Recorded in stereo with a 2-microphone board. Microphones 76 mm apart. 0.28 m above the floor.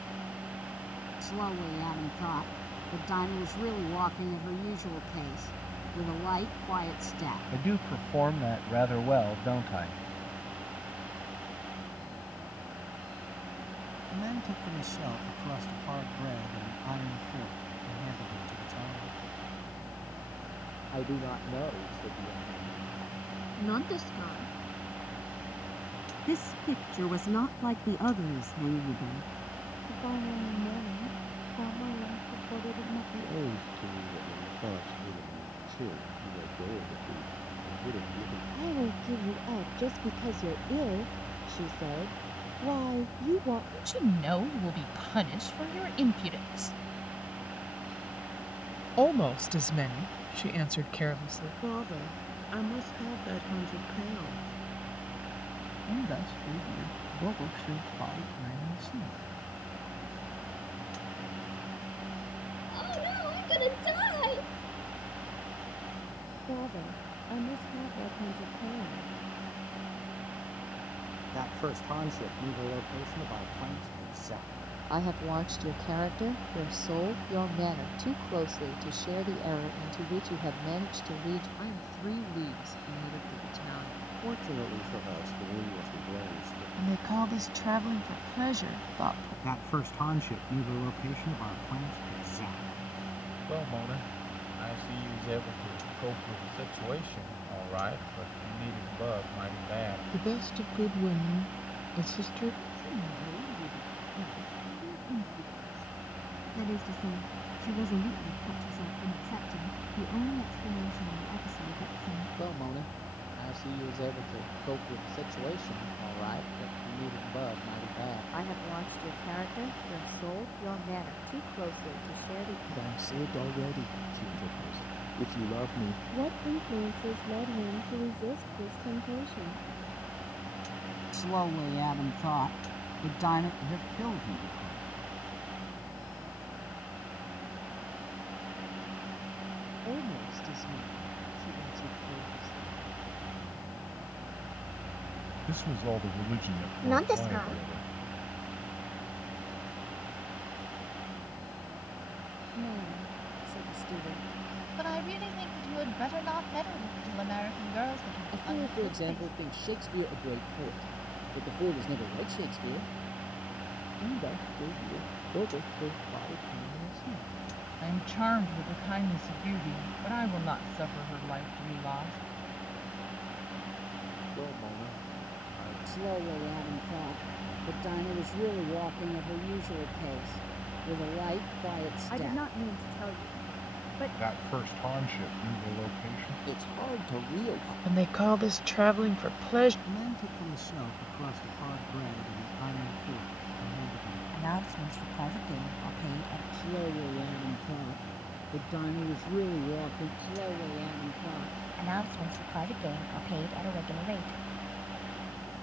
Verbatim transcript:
Slowly, Adam thought, but Dinah was really walking at her usual pace, with a light, quiet step. I do perform that rather well, don't I? The man took from his shelf a crust of hard bread and an iron fork and handed it to the child. I do not know, said the young man. Not this guy. This picture was not like the others hanging there. If only in the morning, all my life reported it not. He owned to that when the fox bit him in the chin, he let go of the food and would have given. I won't give you up just because you're ill, she said. Why, you want... Don't you know you will be punished for your impudence? Almost as many, she answered carelessly. Father, I must have that hundred pounds. And thus, for a year, Vogel shrieked Father Time in his sleep. Oh no, I'm gonna die! Father, I must have that hundred pounds. That first Han ship knew the location of our plants exactly. I have watched your character, your soul, your manner too closely to share the error into which you have managed to lead. I am three leagues ahead of the battalion. Fortunately for us, the wind wasn't blowing straight. And they call this traveling for pleasure, thought Paul. That first Han ship knew the location of our plants exactly. Well, Mona, I see you was able to cope with the situation all right, but you needed Bub mighty bad. The best of good women, a sister. Don't you know you will be punished for your impudence? That is to say, she resolutely kept herself from accepting the only explanation of the episode that seemed... Well, Mona, I see you was able to cope with the situation all right, but you needed Bub mighty bad. I have watched your character, your soul, your manner too closely to share the... But I'm saved already, she interposed. If you love me... What influences led him to resist this temptation? Slowly, Adam thought, but Dinah would have killed him, he cried. Almost as many, she answered carelessly. This was all the religion that poor Not client wanted. No, said the steward. But I really think that you had better not meddle with little American girls that are A fool, for example, faces. thinks Shakespeare a great poet, but the fool has never read Shakespeare. And thus, for a year, Vogel shrieked Father Time in his sleep. I am charmed with the kindness of beauty, but I will not suffer her life to be lost. Well, Mona, I... Slowly, Adam thought, but Dinah was really walking at her usual pace, with a light, quiet step. I did not mean to tell you, but... That first Han ship knew the location. It's hard to realize. And they call this traveling for pleasure. The man took from his shelf a crust of hard bread and an iron fork and handed him. Announcements for private gain are paid at... Slowly, Adam thought, but Dinah was really walking. Slowly, Adam thought. Announcements for private gain are paid at a regular rate.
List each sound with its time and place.
1.2 s a woman speaking: 50° left (ahead or behind)
7.5 s a man speaking: 25° left (ahead or behind)
14.1 s a man speaking: 55° right (ahead or behind)
20.9 s a man speaking: 65° left (ahead or behind)
23.6 s a woman speaking: 55° left (ahead or behind)
26.3 s a woman speaking: 35° left (ahead or behind)
29.9 s a woman speaking: 80° left
33.1 s a man speaking: 65° right (ahead or behind)
38.5 s a woman speaking: 60° right (ahead or behind)
43.7 s a woman speaking: 5° right (ahead or behind)
49.0 s a woman speaking: 15° left (ahead or behind)
51.6 s a woman speaking: centre (ahead or behind)
55.9 s a man speaking: 5° left (ahead or behind)
62.7 s a woman speaking: 80° left
66.5 s a woman speaking: 70° left (ahead or behind)
71.3 s a man speaking: 55° right (ahead or behind)
74.9 s a woman speaking: 70° right (ahead or behind)
81.6 s a woman speaking: 55° left (ahead or behind)
84.2 s a man speaking: 45° right (ahead or behind)
86.8 s a woman speaking: 60° right (ahead or behind)
89.4 s a man speaking: 35° left (ahead or behind)
93.5 s a man speaking: 20° right (ahead or behind)
100.1 s a woman speaking: 15° left (ahead or behind)
102.6 s a woman speaking: 35° right (ahead or behind)
106.5 s a woman speaking: 45° left (ahead or behind)
112.4 s a man speaking: 60° left (ahead or behind)
118.3 s a woman speaking: 25° left (ahead or behind)
122.7 s a man speaking: 40° left (ahead or behind)
126.1 s a woman speaking: 75° right (ahead or behind)
131.1 s a woman speaking: 45° left (ahead or behind)
133.6 s a man speaking: 10° right (ahead or behind)
139.8 s a woman speaking: 60° right (ahead or behind)
145.5 s a man speaking: 30° right (ahead or behind)
146.8 s a woman speaking: 10° right (ahead or behind)
152.6 s a woman speaking: 60° right (ahead or behind)
154.8 s a woman speaking: 10° left (ahead or behind)
158.3 s a man speaking: 75° right (ahead or behind)
164.0 s a man speaking: 50° left (ahead or behind)
167.8 s a woman speaking: 10° left (ahead or behind)
174.3 s a man speaking: 50° left (ahead or behind)
175.9 s a woman speaking: 45° right (ahead or behind)
182.1 s a woman speaking: 25° left (ahead or behind)
184.2 s a man speaking: 25° left (ahead or behind)
186.5 s a man speaking: 80° left
187.8 s a woman speaking: 5° right (ahead or behind)
189.8 s a man speaking: 60° left (ahead or behind)
194.3 s a woman speaking: 40° left (ahead or behind)
196.5 s a woman speaking: 65° left (ahead or behind)
200.2 s a woman speaking: 20° right (ahead or behind)
201.8 s a woman speaking: 25° right (ahead or behind)